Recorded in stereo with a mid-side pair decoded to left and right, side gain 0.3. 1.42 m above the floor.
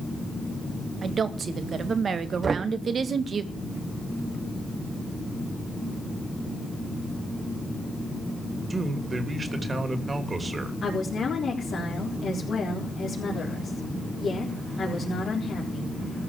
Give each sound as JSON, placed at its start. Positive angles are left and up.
{"t": 1.0, "sound": "a woman speaking", "azimuth_deg": -65, "distance_m": 1.7}
{"t": 2.4, "sound": "knocking", "azimuth_deg": -55, "distance_m": 0.6}
{"t": 8.7, "sound": "a man speaking", "azimuth_deg": -45, "distance_m": 3.0}
{"t": 10.8, "sound": "a woman speaking", "azimuth_deg": 70, "distance_m": 4.0}